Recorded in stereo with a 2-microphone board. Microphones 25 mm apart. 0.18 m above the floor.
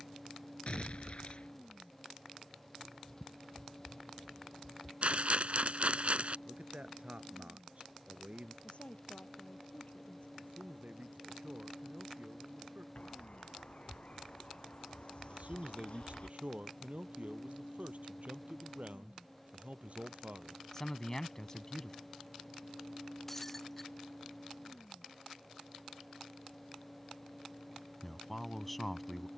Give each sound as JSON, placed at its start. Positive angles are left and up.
{"t": 0.7, "sound": "an explosion", "side_deg": 50}
{"t": 2.8, "sound": "writing", "side_deg": 25}
{"t": 5.0, "sound": "a rattle", "side_deg": -60}
{"t": 6.5, "sound": "a man speaking", "side_deg": -65}
{"t": 8.6, "sound": "a woman speaking", "side_deg": 55}
{"t": 10.4, "sound": "a man speaking", "side_deg": -80}
{"t": 12.9, "sound": "a bird", "side_deg": 45}
{"t": 15.3, "sound": "a man speaking", "side_deg": -65}
{"t": 20.7, "sound": "a man speaking", "side_deg": 20}
{"t": 23.3, "sound": "breaking glass", "side_deg": 15}
{"t": 28.0, "sound": "a man speaking", "side_deg": 0}